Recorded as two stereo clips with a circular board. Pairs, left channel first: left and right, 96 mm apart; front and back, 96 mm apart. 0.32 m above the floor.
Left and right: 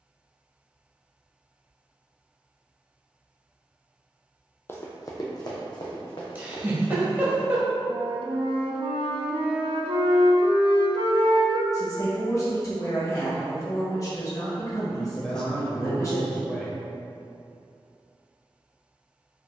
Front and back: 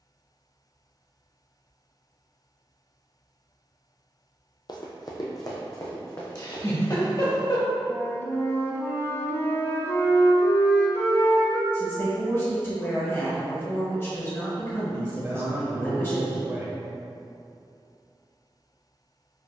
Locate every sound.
4.7 s running footsteps: 30° left, 0.5 m; by 7.3 s 60° left, 2.0 m
6.3 s a giggle: 25° right, 0.9 m
7.9 s a flute: 70° right, 0.5 m
11.7 s a woman speaking: 55° left, 1.6 m
15.2 s a man speaking: 160° left, 0.9 m